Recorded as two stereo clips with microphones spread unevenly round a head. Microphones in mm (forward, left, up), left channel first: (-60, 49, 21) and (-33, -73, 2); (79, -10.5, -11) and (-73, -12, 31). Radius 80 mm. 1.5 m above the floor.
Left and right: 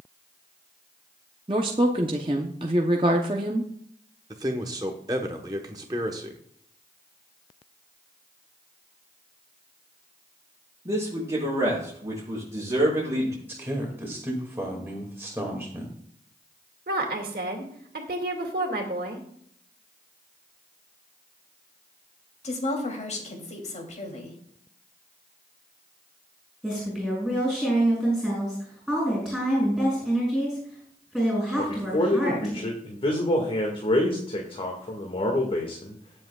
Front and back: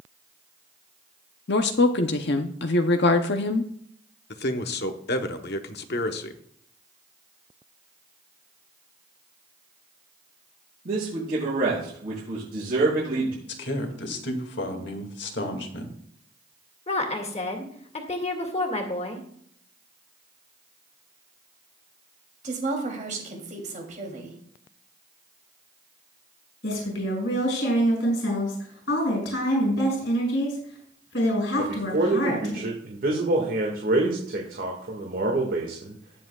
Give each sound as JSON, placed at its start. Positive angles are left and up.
{"t": 1.5, "sound": "a woman speaking", "azimuth_deg": -15, "distance_m": 0.7}
{"t": 4.3, "sound": "a man speaking", "azimuth_deg": -10, "distance_m": 1.0}
{"t": 10.8, "sound": "a man speaking", "azimuth_deg": -145, "distance_m": 6.0}
{"t": 13.4, "sound": "a man speaking", "azimuth_deg": 0, "distance_m": 2.0}
{"t": 16.9, "sound": "a woman speaking", "azimuth_deg": -50, "distance_m": 2.0}
{"t": 22.4, "sound": "a woman speaking", "azimuth_deg": 135, "distance_m": 3.0}
{"t": 26.6, "sound": "a woman speaking", "azimuth_deg": 10, "distance_m": 6.5}
{"t": 31.6, "sound": "a man speaking", "azimuth_deg": 145, "distance_m": 1.9}